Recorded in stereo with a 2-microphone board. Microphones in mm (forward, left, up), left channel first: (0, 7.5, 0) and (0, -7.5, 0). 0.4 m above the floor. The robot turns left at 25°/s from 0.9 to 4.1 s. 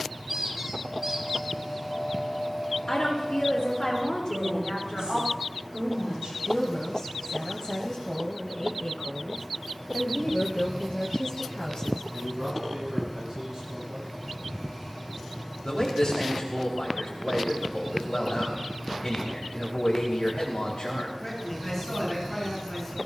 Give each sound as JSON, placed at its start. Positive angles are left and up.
{"t": 0.3, "sound": "a squeak", "side_deg": -20, "distance_m": 4.0}
{"t": 2.9, "sound": "a woman speaking", "azimuth_deg": 80, "distance_m": 5.0}
{"t": 4.2, "sound": "a woman speaking", "side_deg": -80, "distance_m": 5.5}
{"t": 6.4, "sound": "a woman speaking", "side_deg": 60, "distance_m": 1.9}
{"t": 12.1, "sound": "a man speaking", "side_deg": -55, "distance_m": 9.0}
{"t": 15.7, "sound": "a man speaking", "side_deg": 60, "distance_m": 2.5}
{"t": 21.2, "sound": "a man speaking", "side_deg": 15, "distance_m": 9.0}